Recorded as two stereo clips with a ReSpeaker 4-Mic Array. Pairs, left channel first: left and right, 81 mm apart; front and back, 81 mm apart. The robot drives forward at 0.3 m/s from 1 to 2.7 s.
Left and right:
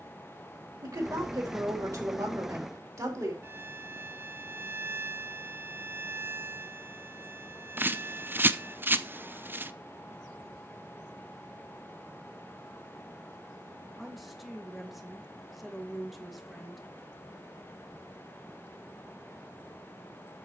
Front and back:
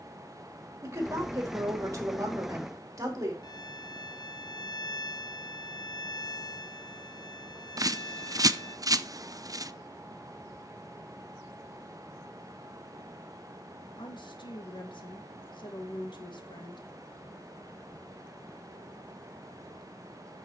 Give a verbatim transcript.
We could walk with her over to a lumberman, W. I'm Stu Remsen, said O'Roon to his friend.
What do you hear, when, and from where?
0.8 s a woman speaking: 130° right, 3.5 m; by 3.3 s 135° right, 4 m
3.4 s a violin: 30° right, 0.8 m
7.8 s a bird: 150° right, 0.5 m
14.0 s a woman speaking: straight ahead, 2.0 m